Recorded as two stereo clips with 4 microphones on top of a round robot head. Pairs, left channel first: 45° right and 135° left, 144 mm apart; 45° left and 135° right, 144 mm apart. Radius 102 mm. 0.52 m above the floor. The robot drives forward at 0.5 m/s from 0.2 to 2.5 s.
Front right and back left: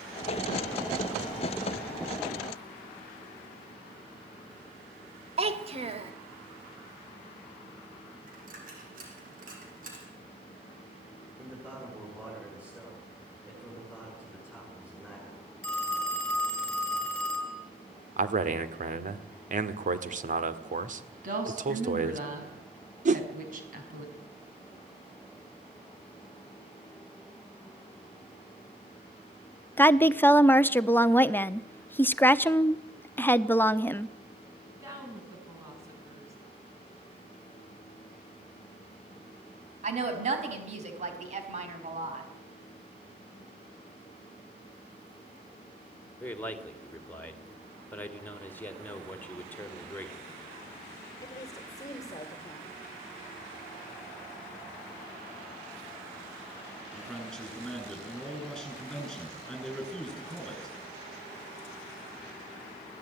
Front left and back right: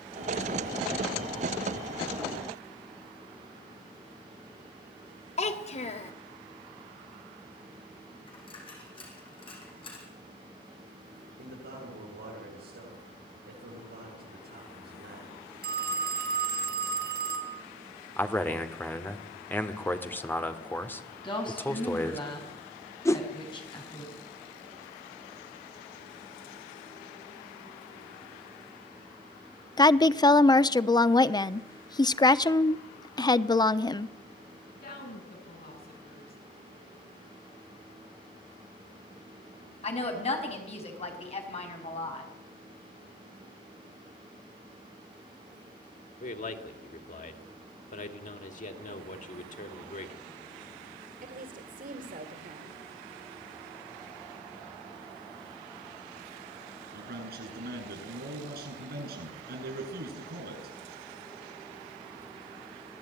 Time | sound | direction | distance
5.4 | a child speaking | 90° left | 2 m
8.3 | a dropped coin | 105° left | 6 m
11.4 | a man speaking | 145° right | 9 m
15.6 | a phone ringing | 130° right | 5 m
18.2 | a man speaking | 120° left | 1.8 m
21.2 | a woman speaking | 105° left | 5.5 m
23.1 | a whoosh | 115° left | 1.3 m
29.8 | a woman speaking | 15° left | 0.9 m
34.8 | a woman speaking | 65° left | 7.5 m
39.8 | a woman speaking | 95° left | 5 m
46.2 | a man speaking | 30° left | 2.5 m
51.2 | a woman speaking | 115° right | 2 m
56.9 | a man speaking | 135° right | 9 m